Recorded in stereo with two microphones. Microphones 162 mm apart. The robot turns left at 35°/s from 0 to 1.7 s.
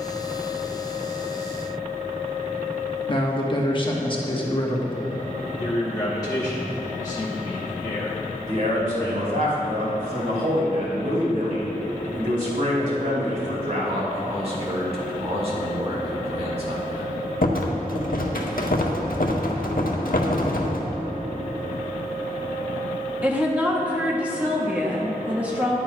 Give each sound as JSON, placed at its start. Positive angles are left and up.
{"t": 3.1, "sound": "a man speaking", "side_deg": 35, "distance_m": 1.0}
{"t": 5.6, "sound": "a man speaking", "side_deg": 25, "distance_m": 0.9}
{"t": 8.5, "sound": "a man speaking", "side_deg": -65, "distance_m": 2.5}
{"t": 13.9, "sound": "a man speaking", "side_deg": -40, "distance_m": 1.7}
{"t": 17.4, "sound": "a rattle", "side_deg": 70, "distance_m": 0.8}
{"t": 23.2, "sound": "a woman speaking", "side_deg": -10, "distance_m": 0.8}